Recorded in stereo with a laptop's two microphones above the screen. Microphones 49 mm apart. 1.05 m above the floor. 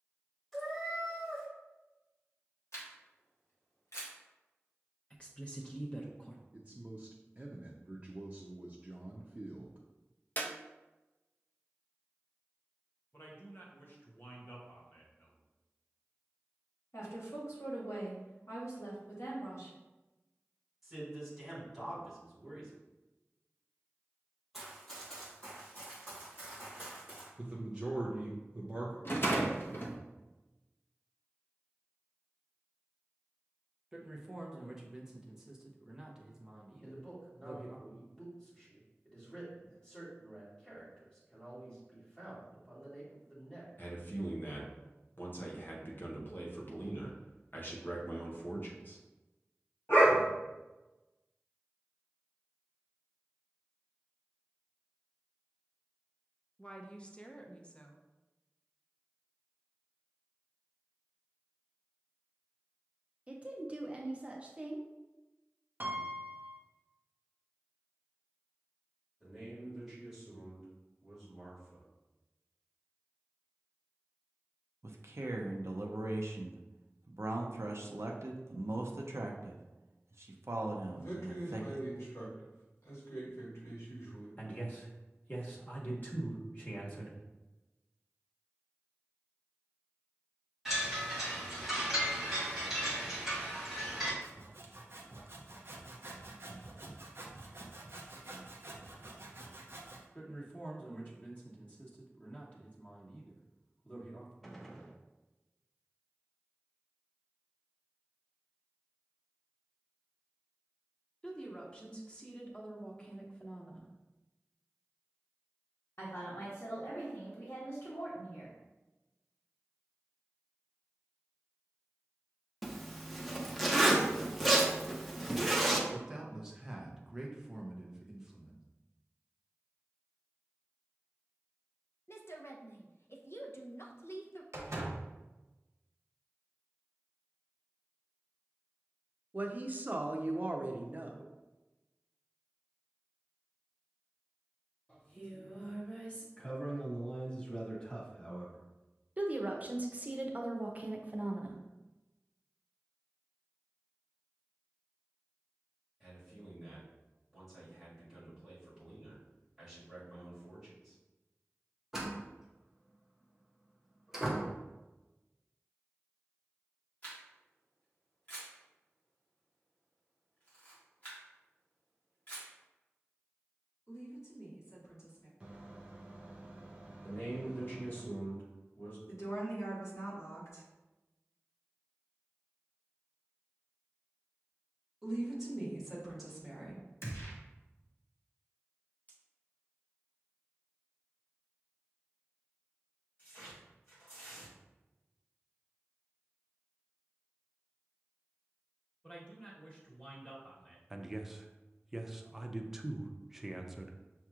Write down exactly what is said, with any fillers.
Explicitly per con. Its most eminent virtuoso was John Field. But I do not wish to wind up on that note. After folks rode away, I was left with Ambrosch. Sid, this damn dog business worries me. With the majority, the bark. Certain reforms on which Vincent insisted were not to his mind. In the book Nabi Butsushi, it is written that certain red characters can always be found upon the nape of the neck. I had a feeling that, once I had begun to play for Belina, I should wreck my own fortunes. Why do you stare at me so? It didn't do any such thing. The name that she assumed was Marfa. With care and deliberation, the brown thrush selected the most attractive, and she followed him. Victory is highly instructive, as great victories usually. And yes, yes, I did too, she answered. Certain reforms on which Vincent insisted were not to his mind either, although he often... Do the eruption succeeded other volcanic phenomena? I thought it might settle everything if we had Mister Morton here. It doubtless had great formative influence. Mister Redmane, if you do not leave the... What he saw, you already know. You are rice. Covering on the lines is rather tough, however. Do the eruption succeeded other volcanic phenomena? I had a feeling that, once I had begun to play for Belina, I should wreck my own fortunes. Leave it to me, said Princess Mary. The name that she assumed was... The door in the yard was not locked. Leave it to me, said Princess Mary. But I do not wish to wind up on that. And yes, yes, I did too, she answered.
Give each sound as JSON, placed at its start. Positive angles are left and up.
{"t": 0.5, "sound": "a cat meowing", "side_deg": 5, "distance_m": 0.8}
{"t": 2.7, "sound": "a camera shutter", "side_deg": 80, "distance_m": 1.2}
{"t": 5.1, "sound": "a woman speaking", "side_deg": 20, "distance_m": 0.6}
{"t": 6.5, "sound": "a man speaking", "side_deg": -25, "distance_m": 0.5}
{"t": 10.4, "sound": "a clap", "side_deg": 40, "distance_m": 0.5}
{"t": 13.1, "sound": "a man speaking", "side_deg": 50, "distance_m": 0.8}
{"t": 16.9, "sound": "a woman speaking", "side_deg": 85, "distance_m": 1.6}
{"t": 20.8, "sound": "a man speaking", "side_deg": 0, "distance_m": 1.9}
{"t": 24.5, "sound": "running footsteps", "side_deg": 0, "distance_m": 1.7}
{"t": 27.4, "sound": "a man speaking", "side_deg": -15, "distance_m": 0.6}
{"t": 29.1, "sound": "a rattle", "side_deg": 50, "distance_m": 0.8}
{"t": 33.9, "sound": "a man speaking", "side_deg": -10, "distance_m": 0.7}
{"t": 36.8, "sound": "a man speaking", "side_deg": 25, "distance_m": 2.0}
{"t": 43.8, "sound": "a man speaking", "side_deg": 45, "distance_m": 0.8}
{"t": 49.9, "sound": "a dog barking", "side_deg": 60, "distance_m": 1.6}
{"t": 56.6, "sound": "a woman speaking", "side_deg": 20, "distance_m": 0.5}
{"t": 63.3, "sound": "a woman speaking", "side_deg": -25, "distance_m": 0.7}
{"t": 65.8, "sound": "a piano", "side_deg": -45, "distance_m": 0.6}
{"t": 69.2, "sound": "a man speaking", "side_deg": -5, "distance_m": 1.5}
{"t": 74.8, "sound": "a man speaking", "side_deg": -65, "distance_m": 0.5}
{"t": 80.9, "sound": "a man speaking", "side_deg": 85, "distance_m": 1.6}
{"t": 84.4, "sound": "a man speaking", "side_deg": 40, "distance_m": 1.1}
{"t": 90.7, "sound": "a chime", "side_deg": -5, "distance_m": 1.7}
{"t": 94.2, "sound": "sawing", "side_deg": -55, "distance_m": 0.5}
{"t": 100.2, "sound": "a man speaking", "side_deg": 25, "distance_m": 0.9}
{"t": 104.4, "sound": "a gunshot", "side_deg": 5, "distance_m": 0.5}
{"t": 111.2, "sound": "a woman speaking", "side_deg": 20, "distance_m": 1.0}
{"t": 116.0, "sound": "a woman speaking", "side_deg": 85, "distance_m": 1.2}
{"t": 122.6, "sound": "a zipper", "side_deg": 0, "distance_m": 0.7}
{"t": 125.9, "sound": "a man speaking", "side_deg": -10, "distance_m": 0.6}
{"t": 132.1, "sound": "a woman speaking", "side_deg": 60, "distance_m": 0.7}
{"t": 134.5, "sound": "a door slam", "side_deg": -85, "distance_m": 0.9}
{"t": 139.3, "sound": "a woman speaking", "side_deg": -40, "distance_m": 0.6}
{"t": 144.9, "sound": "singing", "side_deg": 30, "distance_m": 1.2}
{"t": 146.4, "sound": "a man speaking", "side_deg": 15, "distance_m": 1.4}
{"t": 149.2, "sound": "a woman speaking", "side_deg": -35, "distance_m": 0.7}
{"t": 156.0, "sound": "a man speaking", "side_deg": 5, "distance_m": 1.7}
{"t": 161.9, "sound": "a door slam", "side_deg": -5, "distance_m": 0.6}
{"t": 167.0, "sound": "a camera shutter", "side_deg": 35, "distance_m": 1.3}
{"t": 173.9, "sound": "a woman speaking", "side_deg": 80, "distance_m": 2.0}
{"t": 175.4, "sound": "a microwave", "side_deg": -20, "distance_m": 0.6}
{"t": 177.0, "sound": "a man speaking", "side_deg": 45, "distance_m": 1.6}
{"t": 179.1, "sound": "a woman speaking", "side_deg": 85, "distance_m": 1.3}
{"t": 185.0, "sound": "a woman speaking", "side_deg": 0, "distance_m": 1.3}
{"t": 187.0, "sound": "a gunshot", "side_deg": 65, "distance_m": 0.8}
{"t": 189.1, "sound": "a pop", "side_deg": 35, "distance_m": 1.0}
{"t": 193.2, "sound": "tearing paper", "side_deg": 35, "distance_m": 2.0}
{"t": 199.0, "sound": "a man speaking", "side_deg": 25, "distance_m": 1.2}
{"t": 200.9, "sound": "a man speaking", "side_deg": -10, "distance_m": 0.6}